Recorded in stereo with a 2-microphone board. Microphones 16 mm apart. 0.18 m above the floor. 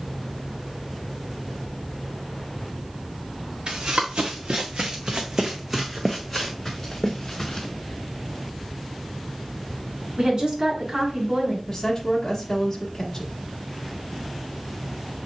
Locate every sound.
3.7 s running footsteps: 80° right, 1.5 m; by 7.7 s 30° left (ahead or behind), 1.6 m
10.2 s a woman speaking: 50° right (ahead or behind), 1.8 m
11.7 s a woman speaking: 20° left (ahead or behind), 1.0 m